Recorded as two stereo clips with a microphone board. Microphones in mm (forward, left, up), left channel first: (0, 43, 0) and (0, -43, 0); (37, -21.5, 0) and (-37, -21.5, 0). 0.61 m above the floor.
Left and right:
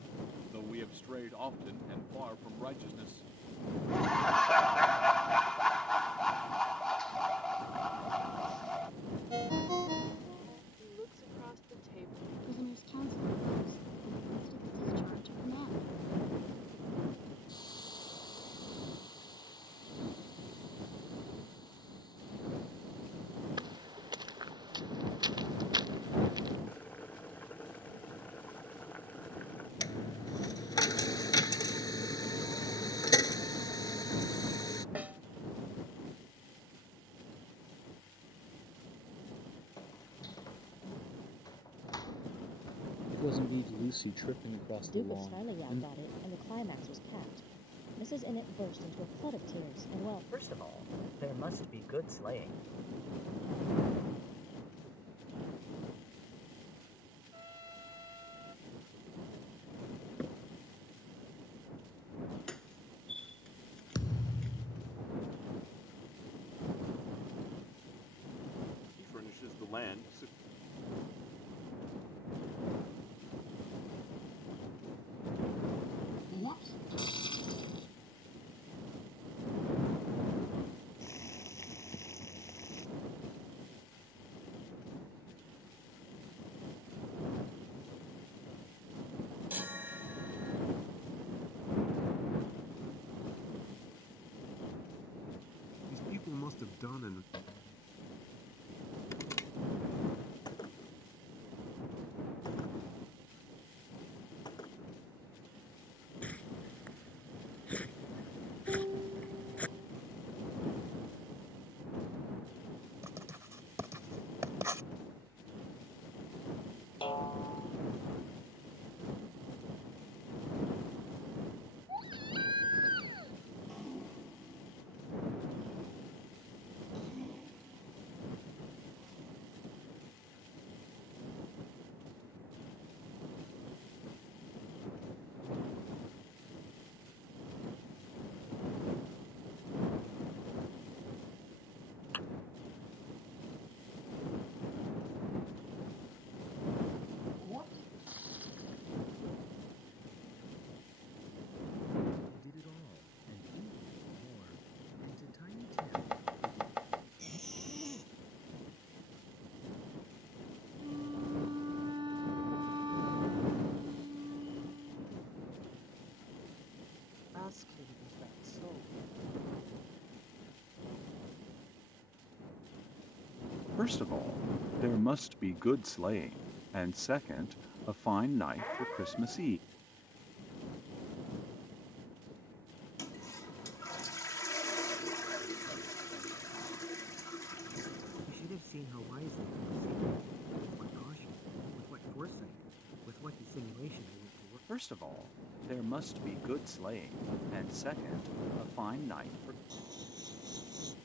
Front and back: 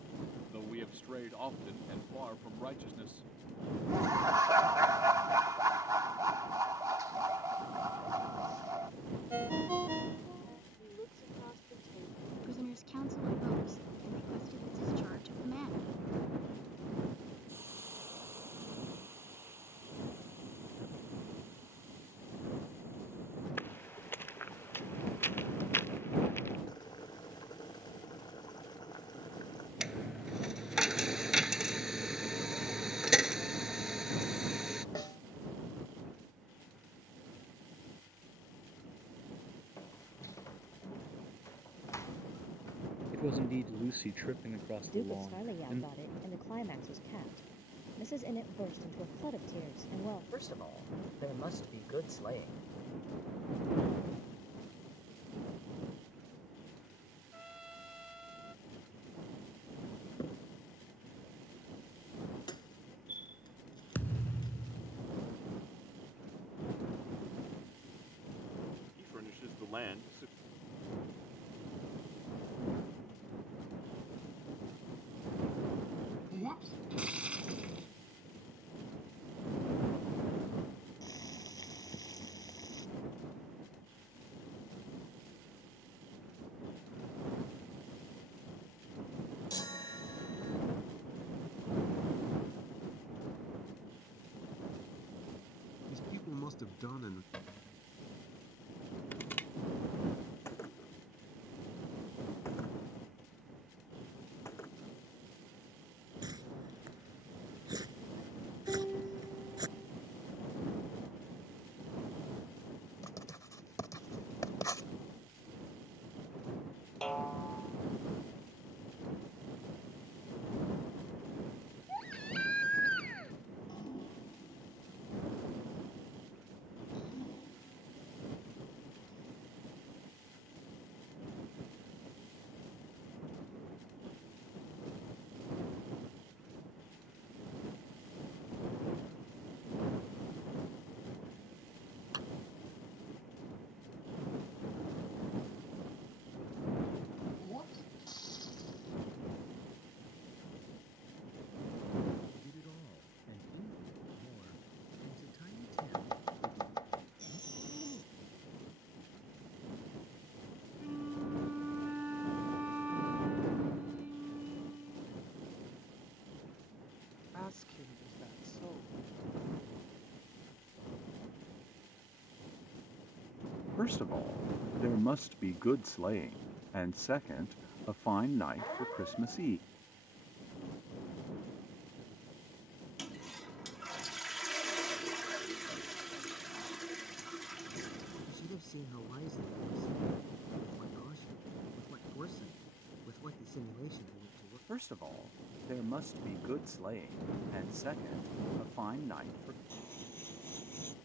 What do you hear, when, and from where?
0.5 s a man speaking: 140° right
3.9 s laughter: 170° left
9.3 s a ringtone: 120° right
10.8 s a woman speaking: 5° right
12.3 s a woman speaking: 95° left
17.5 s a hiss: 125° left
23.6 s footsteps: 60° right; by 26.6 s 55° right
26.7 s boiling: 20° left
29.8 s a dropped coin: 100° left
35.0 s a snare drum: 20° right
39.8 s footsteps: 45° left; by 42.8 s 50° left
43.1 s a man speaking: 115° left
44.8 s a woman speaking: 50° left
50.3 s a man speaking: 30° left
57.3 s a trumpet: 100° right
60.2 s a crack: 5° left
64.0 s a thud: 60° left
69.0 s a man speaking: 130° left
76.3 s breaking glass: 110° left
81.0 s boiling: 35° left
89.5 s a chime: 25° right
95.9 s a man speaking: 30° left
97.3 s a cupboard door: 75° left
99.1 s crushing: 55° left
100.5 s a gunshot: 55° left
106.2 s a whoosh: 160° left
108.7 s a piano: 80° right
113.0 s writing: 35° right
117.0 s a snare drum: 80° left
121.9 s a baby crying: 75° right
123.6 s dripping: 5° left
142.1 s a clap: 155° left
147.4 s breaking glass: 20° right
152.3 s a man speaking: 40° left
155.8 s chopping: 15° right
157.2 s a zipper: 5° left
160.8 s a flute: 110° right
167.3 s a woman speaking: 75° right
173.8 s a man speaking: straight ahead
178.6 s a squeak: 20° left
183.0 s a toilet flushing: 95° left
188.3 s a man speaking: 25° right
194.7 s a man speaking: straight behind
199.7 s scissors: 55° right